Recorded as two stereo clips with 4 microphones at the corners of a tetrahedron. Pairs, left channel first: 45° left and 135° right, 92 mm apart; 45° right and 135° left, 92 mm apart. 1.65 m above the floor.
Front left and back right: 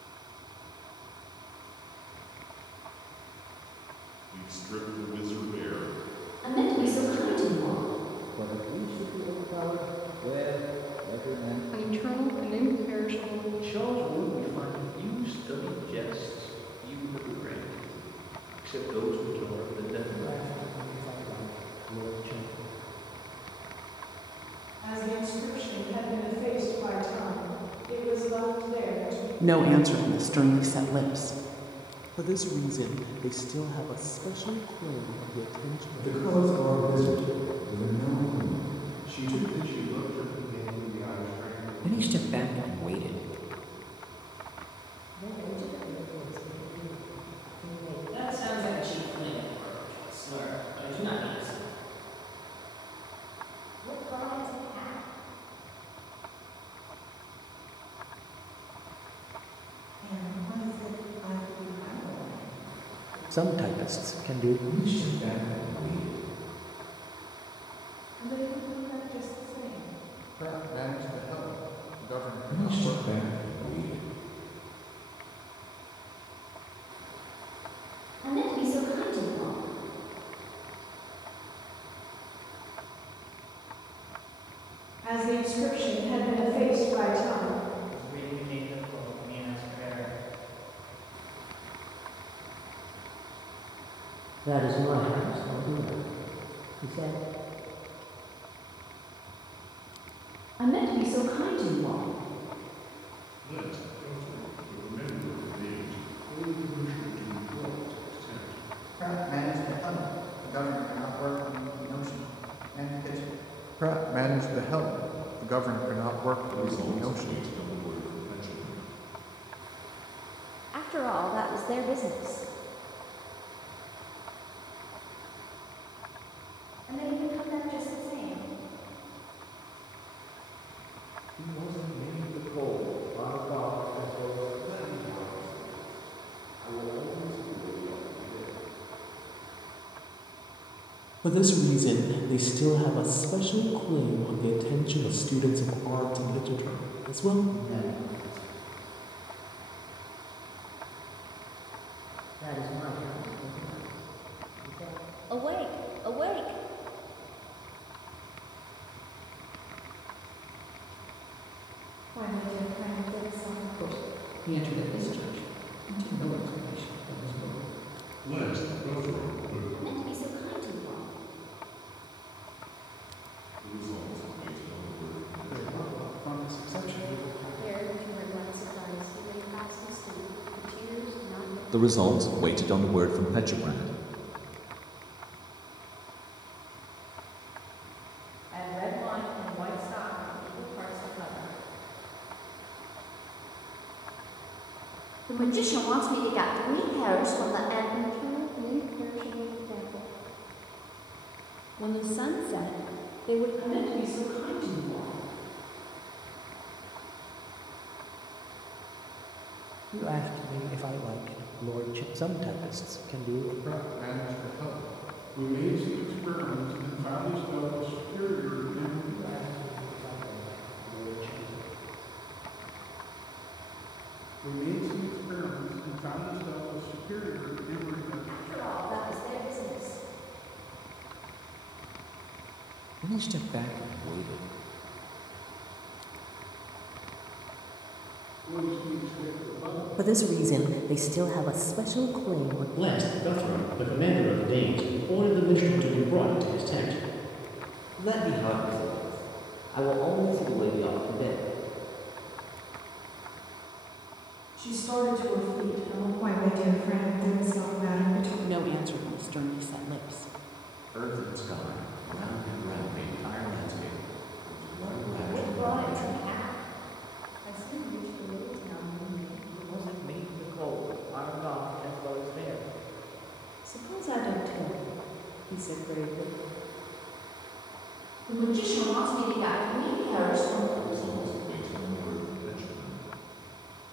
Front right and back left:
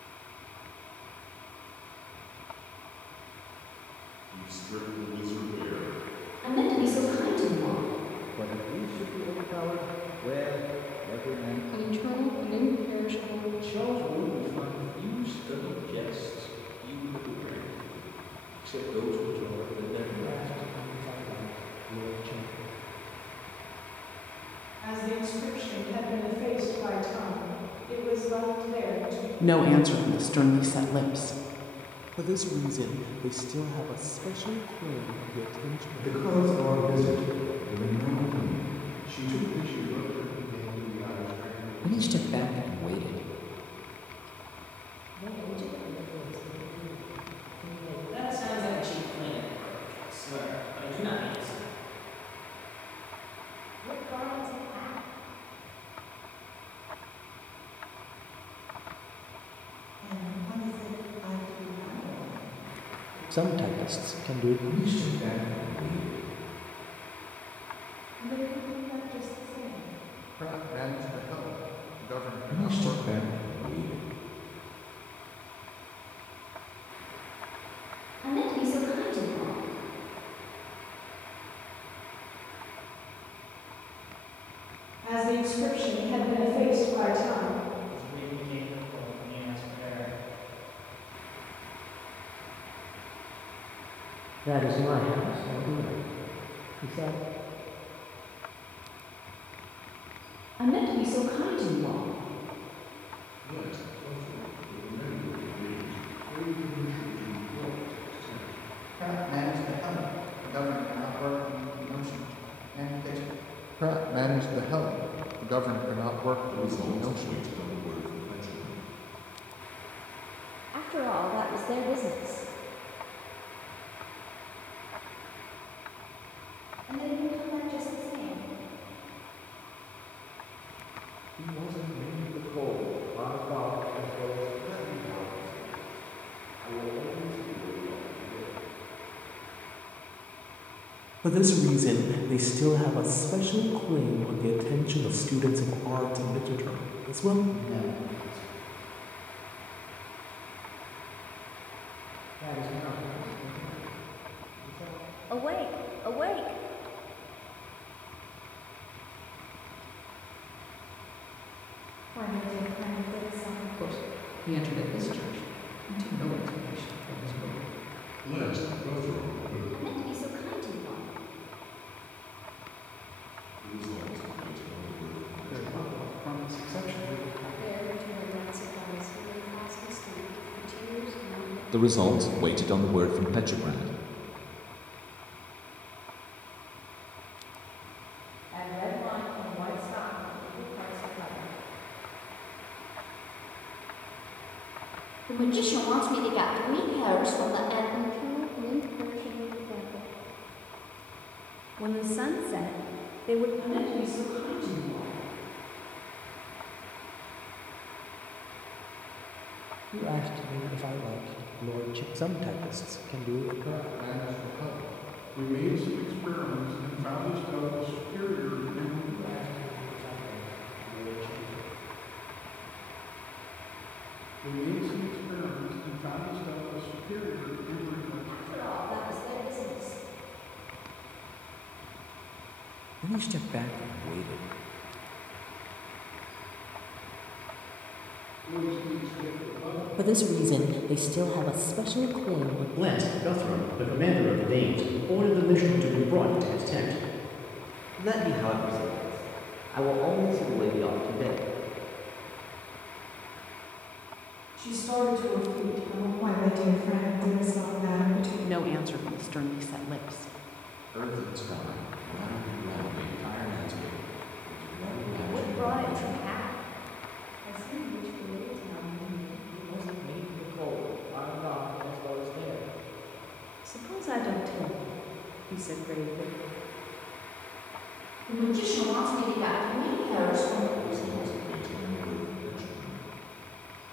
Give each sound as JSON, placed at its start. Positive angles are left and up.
{"t": 4.3, "sound": "a man speaking", "azimuth_deg": 145, "distance_m": 1.9}
{"t": 6.4, "sound": "a woman speaking", "azimuth_deg": 95, "distance_m": 2.5}
{"t": 8.4, "sound": "a man speaking", "azimuth_deg": -135, "distance_m": 0.8}
{"t": 11.7, "sound": "a woman speaking", "azimuth_deg": -35, "distance_m": 1.1}
{"t": 13.5, "sound": "a man speaking", "azimuth_deg": 150, "distance_m": 1.7}
{"t": 20.1, "sound": "a man speaking", "azimuth_deg": 110, "distance_m": 1.2}
{"t": 24.8, "sound": "a woman speaking", "azimuth_deg": -125, "distance_m": 3.5}
{"t": 29.4, "sound": "a woman speaking", "azimuth_deg": -85, "distance_m": 0.8}
{"t": 32.2, "sound": "a woman speaking", "azimuth_deg": 90, "distance_m": 0.7}
{"t": 36.0, "sound": "a woman speaking", "azimuth_deg": 35, "distance_m": 2.5}
{"t": 39.5, "sound": "a man speaking", "azimuth_deg": -115, "distance_m": 3.0}
{"t": 41.8, "sound": "a man speaking", "azimuth_deg": -75, "distance_m": 0.8}
{"t": 45.2, "sound": "a woman speaking", "azimuth_deg": -20, "distance_m": 1.4}
{"t": 48.1, "sound": "a man speaking", "azimuth_deg": -145, "distance_m": 3.5}
{"t": 53.8, "sound": "a woman speaking", "azimuth_deg": -165, "distance_m": 2.0}
{"t": 60.0, "sound": "a woman speaking", "azimuth_deg": -95, "distance_m": 3.0}
{"t": 63.3, "sound": "a man speaking", "azimuth_deg": 165, "distance_m": 0.7}
{"t": 64.7, "sound": "a man speaking", "azimuth_deg": -170, "distance_m": 3.5}
{"t": 68.2, "sound": "a woman speaking", "azimuth_deg": 90, "distance_m": 2.0}
{"t": 70.4, "sound": "a man speaking", "azimuth_deg": 20, "distance_m": 0.9}
{"t": 72.5, "sound": "a man speaking", "azimuth_deg": 50, "distance_m": 0.8}
{"t": 78.2, "sound": "a woman speaking", "azimuth_deg": -145, "distance_m": 2.0}
{"t": 85.0, "sound": "a woman speaking", "azimuth_deg": 145, "distance_m": 3.5}
{"t": 87.9, "sound": "a man speaking", "azimuth_deg": 155, "distance_m": 2.5}
{"t": 94.5, "sound": "a woman speaking", "azimuth_deg": -150, "distance_m": 0.9}
{"t": 100.6, "sound": "a woman speaking", "azimuth_deg": 180, "distance_m": 1.0}
{"t": 103.4, "sound": "a man speaking", "azimuth_deg": -45, "distance_m": 1.7}
{"t": 109.0, "sound": "a man speaking", "azimuth_deg": 100, "distance_m": 2.0}
{"t": 113.8, "sound": "a man speaking", "azimuth_deg": 165, "distance_m": 0.5}
{"t": 116.5, "sound": "a man speaking", "azimuth_deg": -170, "distance_m": 1.7}
{"t": 120.7, "sound": "a woman speaking", "azimuth_deg": 130, "distance_m": 0.5}
{"t": 126.9, "sound": "a woman speaking", "azimuth_deg": 155, "distance_m": 3.0}
{"t": 131.4, "sound": "a man speaking", "azimuth_deg": 40, "distance_m": 1.1}
{"t": 134.6, "sound": "a man speaking", "azimuth_deg": -150, "distance_m": 1.6}
{"t": 141.2, "sound": "a woman speaking", "azimuth_deg": 70, "distance_m": 0.9}
{"t": 147.5, "sound": "a man speaking", "azimuth_deg": -5, "distance_m": 2.5}
{"t": 152.4, "sound": "a woman speaking", "azimuth_deg": -30, "distance_m": 1.1}
{"t": 155.3, "sound": "a woman speaking", "azimuth_deg": -115, "distance_m": 0.7}
{"t": 162.2, "sound": "a woman speaking", "azimuth_deg": -110, "distance_m": 1.1}
{"t": 163.8, "sound": "a man speaking", "azimuth_deg": 40, "distance_m": 1.6}
{"t": 168.2, "sound": "a man speaking", "azimuth_deg": -130, "distance_m": 1.9}
{"t": 169.7, "sound": "a woman speaking", "azimuth_deg": -145, "distance_m": 1.6}
{"t": 173.6, "sound": "a man speaking", "azimuth_deg": -75, "distance_m": 2.5}
{"t": 175.5, "sound": "a man speaking", "azimuth_deg": 30, "distance_m": 0.9}
{"t": 177.6, "sound": "a woman speaking", "azimuth_deg": -30, "distance_m": 1.1}
{"t": 181.7, "sound": "a man speaking", "azimuth_deg": 175, "distance_m": 0.6}
{"t": 188.5, "sound": "a woman speaking", "azimuth_deg": -60, "distance_m": 1.5}
{"t": 195.3, "sound": "a woman speaking", "azimuth_deg": -15, "distance_m": 1.2}
{"t": 197.9, "sound": "a woman speaking", "azimuth_deg": -175, "distance_m": 0.6}
{"t": 201.8, "sound": "a woman speaking", "azimuth_deg": 70, "distance_m": 0.8}
{"t": 203.6, "sound": "a woman speaking", "azimuth_deg": 130, "distance_m": 2.5}
{"t": 209.9, "sound": "a man speaking", "azimuth_deg": 160, "distance_m": 0.7}
{"t": 212.2, "sound": "a man speaking", "azimuth_deg": -170, "distance_m": 0.6}
{"t": 213.6, "sound": "a man speaking", "azimuth_deg": 130, "distance_m": 0.9}
{"t": 215.3, "sound": "a man speaking", "azimuth_deg": -140, "distance_m": 2.0}
{"t": 219.1, "sound": "a man speaking", "azimuth_deg": 155, "distance_m": 1.9}
{"t": 224.4, "sound": "a man speaking", "azimuth_deg": -15, "distance_m": 1.5}
{"t": 228.3, "sound": "a woman speaking", "azimuth_deg": 115, "distance_m": 3.5}
{"t": 233.0, "sound": "a man speaking", "azimuth_deg": -165, "distance_m": 0.5}
{"t": 238.5, "sound": "a man speaking", "azimuth_deg": -70, "distance_m": 2.5}
{"t": 240.0, "sound": "a woman speaking", "azimuth_deg": 165, "distance_m": 0.7}
{"t": 242.8, "sound": "a man speaking", "azimuth_deg": 70, "distance_m": 1.6}
{"t": 248.0, "sound": "a man speaking", "azimuth_deg": 55, "distance_m": 0.9}
{"t": 254.6, "sound": "a woman speaking", "azimuth_deg": 175, "distance_m": 3.0}
{"t": 256.2, "sound": "a woman speaking", "azimuth_deg": -20, "distance_m": 1.6}
{"t": 258.4, "sound": "a woman speaking", "azimuth_deg": -120, "distance_m": 0.7}
{"t": 260.9, "sound": "a man speaking", "azimuth_deg": 160, "distance_m": 1.6}
{"t": 265.3, "sound": "a woman speaking", "azimuth_deg": -145, "distance_m": 1.3}
{"t": 267.4, "sound": "a woman speaking", "azimuth_deg": 110, "distance_m": 1.8}
{"t": 269.5, "sound": "a man speaking", "azimuth_deg": 145, "distance_m": 1.3}
{"t": 273.6, "sound": "a woman speaking", "azimuth_deg": 55, "distance_m": 1.5}
{"t": 278.3, "sound": "a woman speaking", "azimuth_deg": -175, "distance_m": 3.0}
{"t": 280.7, "sound": "a man speaking", "azimuth_deg": 150, "distance_m": 2.5}